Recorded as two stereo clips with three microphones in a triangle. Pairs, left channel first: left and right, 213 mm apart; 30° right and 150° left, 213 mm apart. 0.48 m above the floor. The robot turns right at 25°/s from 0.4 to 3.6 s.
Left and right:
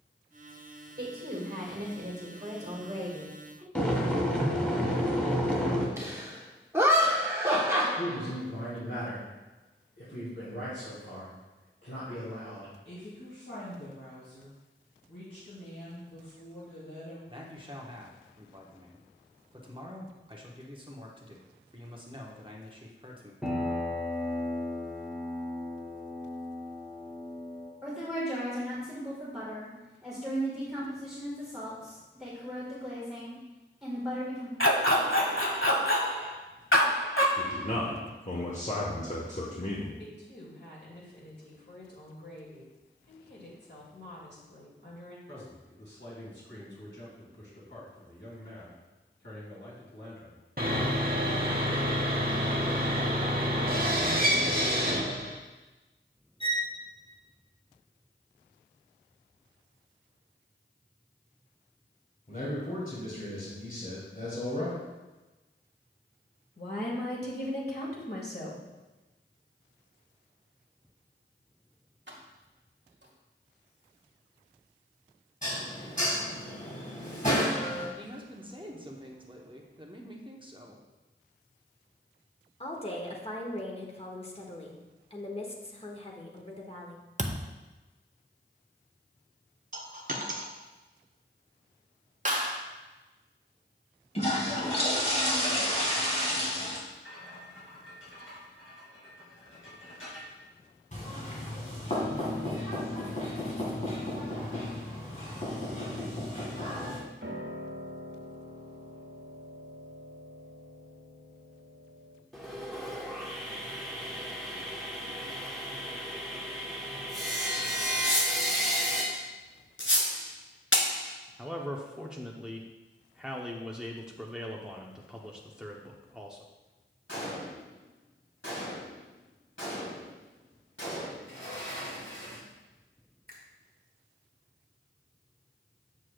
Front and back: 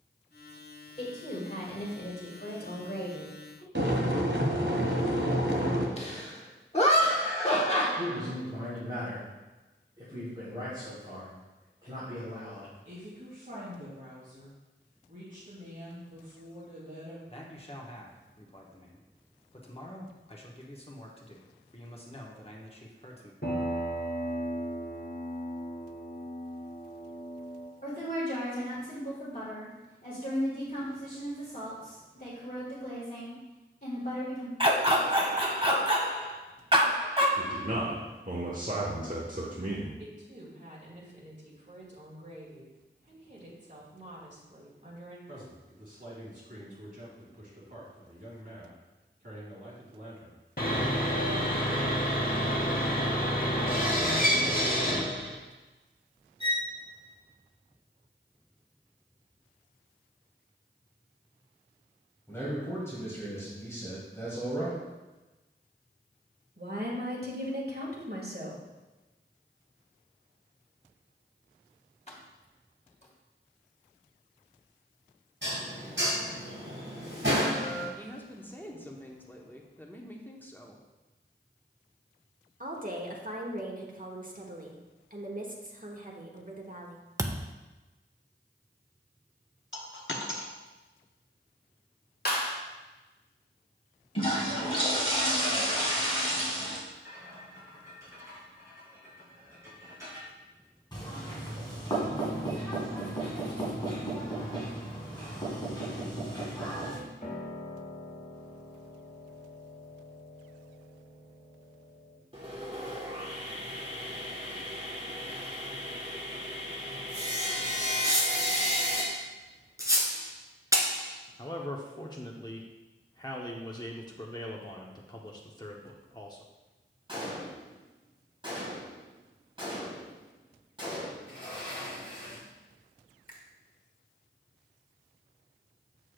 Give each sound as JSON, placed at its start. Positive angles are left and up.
{"t": 1.0, "sound": "a woman speaking", "azimuth_deg": -75, "distance_m": 2.0}
{"t": 3.8, "sound": "boiling", "azimuth_deg": 175, "distance_m": 1.3}
{"t": 6.0, "sound": "laughter", "azimuth_deg": -25, "distance_m": 1.3}
{"t": 8.0, "sound": "a man speaking", "azimuth_deg": 85, "distance_m": 2.5}
{"t": 12.8, "sound": "a woman speaking", "azimuth_deg": 105, "distance_m": 2.5}
{"t": 17.3, "sound": "a man speaking", "azimuth_deg": -50, "distance_m": 1.0}
{"t": 23.4, "sound": "a piano", "azimuth_deg": -5, "distance_m": 1.7}
{"t": 27.8, "sound": "a woman speaking", "azimuth_deg": -5, "distance_m": 1.8}
{"t": 34.6, "sound": "a dog barking", "azimuth_deg": 90, "distance_m": 1.3}
{"t": 37.4, "sound": "a man speaking", "azimuth_deg": 125, "distance_m": 0.9}
{"t": 40.0, "sound": "a woman speaking", "azimuth_deg": 105, "distance_m": 2.5}
{"t": 45.3, "sound": "a man speaking", "azimuth_deg": 110, "distance_m": 3.5}
{"t": 50.6, "sound": "sawing", "azimuth_deg": -60, "distance_m": 1.2}
{"t": 56.4, "sound": "a violin", "azimuth_deg": 30, "distance_m": 2.5}
{"t": 62.3, "sound": "a man speaking", "azimuth_deg": 45, "distance_m": 2.5}
{"t": 66.6, "sound": "a woman speaking", "azimuth_deg": 120, "distance_m": 1.7}
{"t": 72.1, "sound": "keys jangling", "azimuth_deg": -85, "distance_m": 1.5}
{"t": 75.4, "sound": "dishes clattering", "azimuth_deg": 140, "distance_m": 2.5}
{"t": 78.0, "sound": "a woman speaking", "azimuth_deg": -95, "distance_m": 0.8}
{"t": 82.6, "sound": "a woman speaking", "azimuth_deg": 135, "distance_m": 1.1}
{"t": 87.2, "sound": "a thud", "azimuth_deg": -135, "distance_m": 0.5}
{"t": 89.7, "sound": "a dropped coin", "azimuth_deg": -45, "distance_m": 1.2}
{"t": 92.2, "sound": "a clap", "azimuth_deg": -50, "distance_m": 1.2}
{"t": 94.2, "sound": "a toilet flushing", "azimuth_deg": 30, "distance_m": 2.0}
{"t": 96.9, "sound": "a rattle", "azimuth_deg": 75, "distance_m": 3.5}
{"t": 100.9, "sound": "knocking", "azimuth_deg": 40, "distance_m": 2.5}
{"t": 107.2, "sound": "a piano", "azimuth_deg": -85, "distance_m": 1.2}
{"t": 112.3, "sound": "sawing", "azimuth_deg": 180, "distance_m": 1.5}
{"t": 118.0, "sound": "tearing paper", "azimuth_deg": 75, "distance_m": 1.8}
{"t": 121.4, "sound": "a man speaking", "azimuth_deg": -10, "distance_m": 0.7}
{"t": 127.1, "sound": "a gunshot", "azimuth_deg": 85, "distance_m": 2.5}
{"t": 131.2, "sound": "a sliding door", "azimuth_deg": 110, "distance_m": 3.5}
{"t": 133.3, "sound": "a finger snap", "azimuth_deg": -65, "distance_m": 1.5}